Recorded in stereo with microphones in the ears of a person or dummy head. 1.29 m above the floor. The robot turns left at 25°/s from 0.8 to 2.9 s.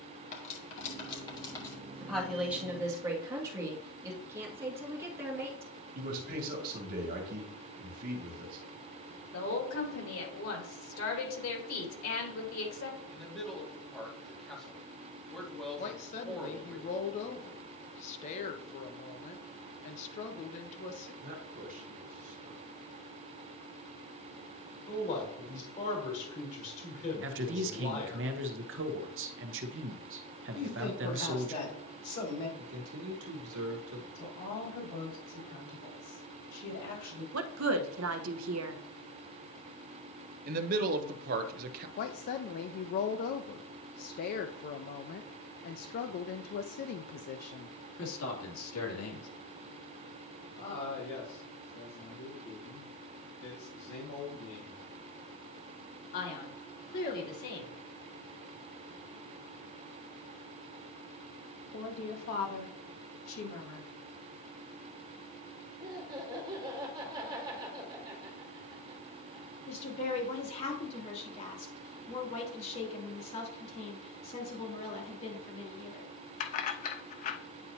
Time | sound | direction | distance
0.3 | cutlery clinking | 40° left (ahead or behind) | 1.9 m
2.0 | a woman speaking | 5° left (ahead or behind) | 2.0 m
4.2 | a woman speaking | 15° right (ahead or behind) | 2 m
6.0 | a man speaking | 50° right (ahead or behind) | 1.9 m
9.3 | a woman speaking | 80° left | 2.5 m
13.1 | a man speaking | centre (ahead or behind) | 2 m
15.8 | a woman speaking | 40° left (ahead or behind) | 1.0 m
21.2 | a man speaking | 40° right (ahead or behind) | 1.1 m
24.9 | a man speaking | 40° left (ahead or behind) | 3.5 m
27.2 | a man speaking | 60° right (ahead or behind) | 0.8 m
30.6 | a man speaking | 55° left (ahead or behind) | 4 m
32.6 | a man speaking | 80° right | 1.2 m
34.1 | a woman speaking | 85° left | 2.5 m
37.3 | a woman speaking | 80° right | 0.9 m
40.5 | a man speaking | 50° right (ahead or behind) | 0.7 m
42.0 | a woman speaking | 55° left (ahead or behind) | 0.5 m
48.0 | a man speaking | 85° left | 2 m
50.6 | a man speaking | 65° left (ahead or behind) | 1.6 m
56.1 | a man speaking | 55° left (ahead or behind) | 3 m
61.7 | a woman speaking | 80° left | 1.8 m
65.8 | laughter | 25° right (ahead or behind) | 2.5 m
69.7 | a woman speaking | 35° left (ahead or behind) | 2.5 m
76.4 | keys jangling | 45° left (ahead or behind) | 0.7 m